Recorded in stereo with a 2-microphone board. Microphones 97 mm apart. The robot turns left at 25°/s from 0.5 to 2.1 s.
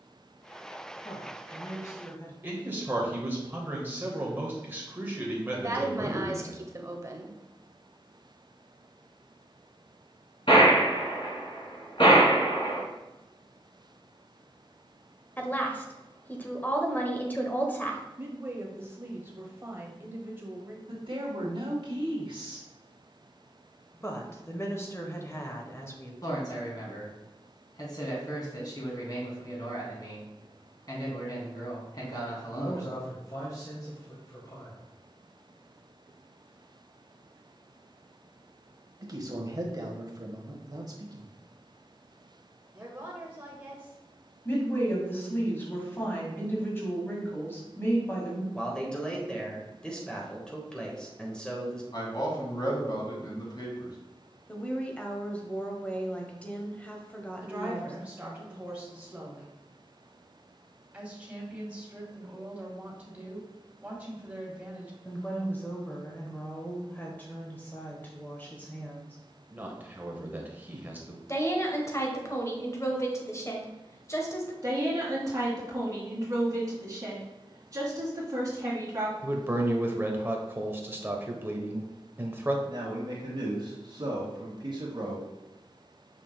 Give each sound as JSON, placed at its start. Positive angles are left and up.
{"t": 1.0, "sound": "a woman speaking", "side_deg": 50, "distance_m": 1.6}
{"t": 2.4, "sound": "a man speaking", "side_deg": -20, "distance_m": 1.2}
{"t": 5.5, "sound": "a woman speaking", "side_deg": -30, "distance_m": 0.9}
{"t": 10.5, "sound": "a gunshot", "side_deg": 65, "distance_m": 2.5}
{"t": 15.4, "sound": "a woman speaking", "side_deg": 20, "distance_m": 0.9}
{"t": 18.2, "sound": "a woman speaking", "side_deg": -25, "distance_m": 1.3}
{"t": 20.9, "sound": "a woman speaking", "side_deg": -60, "distance_m": 2.5}
{"t": 23.9, "sound": "a woman speaking", "side_deg": 30, "distance_m": 1.0}
{"t": 26.2, "sound": "a man speaking", "side_deg": 45, "distance_m": 2.5}
{"t": 32.6, "sound": "a man speaking", "side_deg": 35, "distance_m": 1.3}
{"t": 39.0, "sound": "a man speaking", "side_deg": -40, "distance_m": 1.3}
{"t": 42.7, "sound": "a woman speaking", "side_deg": -20, "distance_m": 1.1}
{"t": 44.5, "sound": "a woman speaking", "side_deg": 25, "distance_m": 2.5}
{"t": 48.5, "sound": "a man speaking", "side_deg": 10, "distance_m": 1.3}
{"t": 51.9, "sound": "a man speaking", "side_deg": 50, "distance_m": 2.0}
{"t": 54.5, "sound": "a woman speaking", "side_deg": 15, "distance_m": 1.1}
{"t": 57.4, "sound": "a woman speaking", "side_deg": -15, "distance_m": 1.4}
{"t": 60.9, "sound": "a woman speaking", "side_deg": -15, "distance_m": 2.0}
{"t": 65.0, "sound": "a woman speaking", "side_deg": 20, "distance_m": 1.0}
{"t": 69.5, "sound": "a man speaking", "side_deg": -20, "distance_m": 1.2}
{"t": 71.3, "sound": "a woman speaking", "side_deg": 30, "distance_m": 1.2}
{"t": 74.6, "sound": "a woman speaking", "side_deg": -30, "distance_m": 1.9}
{"t": 79.2, "sound": "a man speaking", "side_deg": -20, "distance_m": 0.9}
{"t": 82.6, "sound": "a man speaking", "side_deg": -50, "distance_m": 2.0}